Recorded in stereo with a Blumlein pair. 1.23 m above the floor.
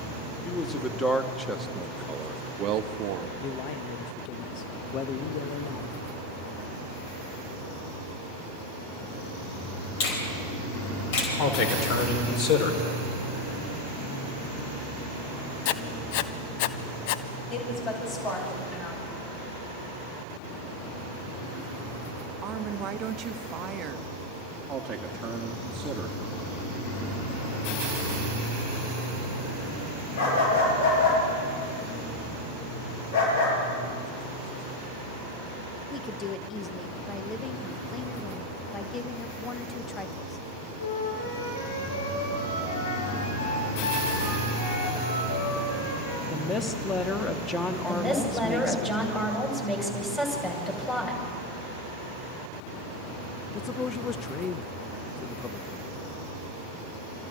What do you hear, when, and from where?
0.5 s a man speaking: 20° left, 2 m; by 3.3 s 50° right, 1.3 m
3.4 s a man speaking: 40° left, 1.4 m
10.0 s a finger snap: 50° left, 6 m
11.4 s a man speaking: 35° left, 4.5 m
15.7 s writing: 45° left, 0.8 m
17.5 s a woman speaking: 30° left, 9.5 m
22.4 s a woman speaking: 30° right, 1.2 m
24.7 s a man speaking: 15° right, 1.7 m
30.2 s a dog barking: 55° left, 10 m
35.9 s a woman speaking: 15° left, 1.4 m
40.8 s a flute: 60° left, 9 m
46.3 s a woman speaking: 15° left, 1.9 m
47.9 s a woman speaking: 10° left, 6.5 m
53.5 s a man speaking: 25° left, 0.7 m